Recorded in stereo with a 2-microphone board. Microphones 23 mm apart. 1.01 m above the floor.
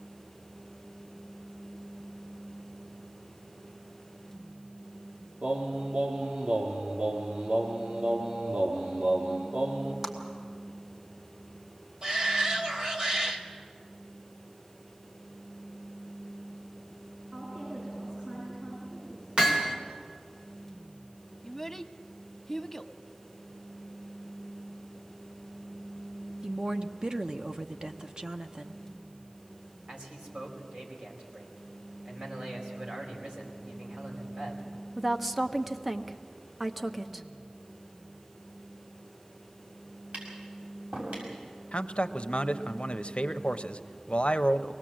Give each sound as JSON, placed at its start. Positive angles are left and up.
{"t": 5.4, "sound": "singing", "side_deg": -80, "distance_m": 4.5}
{"t": 10.0, "sound": "a clap", "side_deg": -15, "distance_m": 2.5}
{"t": 12.0, "sound": "a shout", "side_deg": -35, "distance_m": 2.0}
{"t": 17.3, "sound": "a woman speaking", "side_deg": -45, "distance_m": 9.0}
{"t": 19.4, "sound": "hammering", "side_deg": -45, "distance_m": 2.5}
{"t": 21.4, "sound": "a child speaking", "side_deg": 5, "distance_m": 0.7}
{"t": 26.4, "sound": "a woman speaking", "side_deg": -35, "distance_m": 0.8}
{"t": 29.9, "sound": "a man speaking", "side_deg": -65, "distance_m": 4.5}
{"t": 35.0, "sound": "a woman speaking", "side_deg": -5, "distance_m": 0.9}
{"t": 40.1, "sound": "tapping", "side_deg": -85, "distance_m": 6.5}
{"t": 41.7, "sound": "a man speaking", "side_deg": 60, "distance_m": 0.7}